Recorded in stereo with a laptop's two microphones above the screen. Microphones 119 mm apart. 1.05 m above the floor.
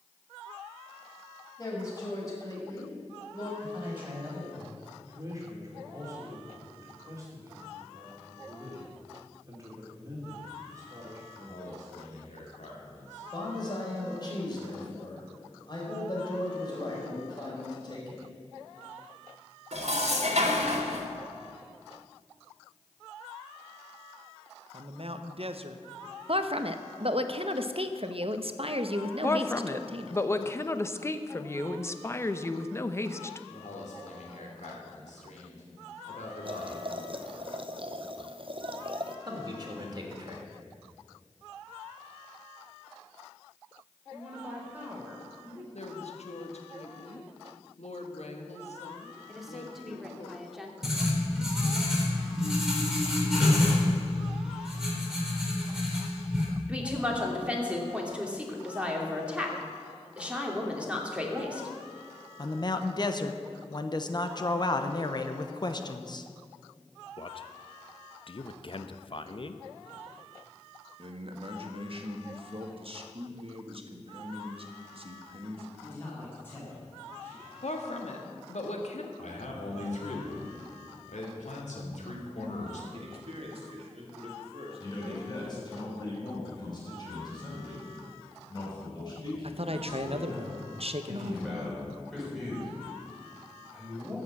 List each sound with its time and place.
1.6 s a woman speaking: 30° left (ahead or behind), 5.5 m
3.6 s a man speaking: 15° right (ahead or behind), 5.5 m
5.0 s a man speaking: 30° right (ahead or behind), 3 m
11.4 s a man speaking: 70° left (ahead or behind), 2.5 m
13.3 s a man speaking: 35° left (ahead or behind), 4.5 m
19.7 s dishes clattering: 60° right (ahead or behind), 1.9 m
24.7 s a man speaking: 55° right (ahead or behind), 0.9 m
26.3 s a woman speaking: 50° right (ahead or behind), 0.8 m
29.2 s a woman speaking: 20° left (ahead or behind), 0.8 m
33.5 s a man speaking: 85° left, 3 m
36.5 s boiling: 45° right (ahead or behind), 0.7 m
39.3 s a man speaking: 35° right (ahead or behind), 3 m
44.1 s a woman speaking: 15° right (ahead or behind), 4 m
45.7 s a woman speaking: 65° left (ahead or behind), 1.7 m
49.3 s a woman speaking: centre (ahead or behind), 2.5 m
50.8 s writing: 5° right (ahead or behind), 4 m
56.7 s a woman speaking: 10° right (ahead or behind), 2.5 m
62.4 s a man speaking: 35° left (ahead or behind), 0.8 m
67.2 s a man speaking: 50° left (ahead or behind), 0.8 m
71.0 s a man speaking: 50° right (ahead or behind), 1.6 m
75.8 s a man speaking: 20° left (ahead or behind), 5.5 m
77.6 s a woman speaking: 70° left (ahead or behind), 1.7 m
79.2 s a man speaking: 80° left, 3 m
82.9 s a man speaking: 55° right (ahead or behind), 2 m
84.8 s a man speaking: 35° left (ahead or behind), 6 m
89.4 s a man speaking: 55° right (ahead or behind), 0.7 m
91.1 s a man speaking: centre (ahead or behind), 5 m